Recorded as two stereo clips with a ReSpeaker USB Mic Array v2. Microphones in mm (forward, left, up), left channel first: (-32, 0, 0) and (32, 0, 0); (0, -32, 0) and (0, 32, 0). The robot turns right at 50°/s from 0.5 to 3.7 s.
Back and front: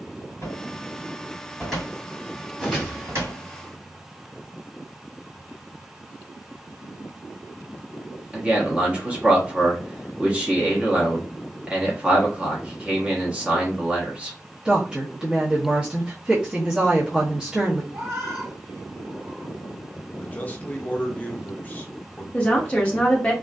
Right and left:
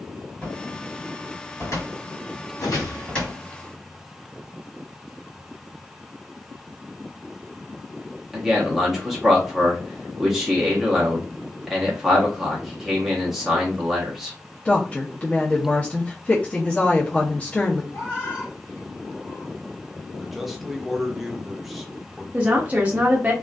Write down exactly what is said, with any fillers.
Again, lunch was brought for her, which she ate alone, and at five o'clock came in and signed the letters. Doctor, demanded Marston, fixing his eye upon him sternly. I justly ordered universe. The doctor is not a bit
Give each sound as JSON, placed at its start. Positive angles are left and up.
{"t": 0.4, "sound": "a cupboard door", "azimuth_deg": -155, "distance_m": 1.8}
{"t": 2.6, "sound": "a whoosh", "azimuth_deg": -100, "distance_m": 1.5}
{"t": 8.3, "sound": "a man speaking", "azimuth_deg": 10, "distance_m": 0.8}
{"t": 14.7, "sound": "a woman speaking", "azimuth_deg": -55, "distance_m": 0.7}
{"t": 17.9, "sound": "a cat meowing", "azimuth_deg": -40, "distance_m": 1.4}
{"t": 20.1, "sound": "a man speaking", "azimuth_deg": 170, "distance_m": 0.6}
{"t": 22.3, "sound": "a woman speaking", "azimuth_deg": 130, "distance_m": 0.5}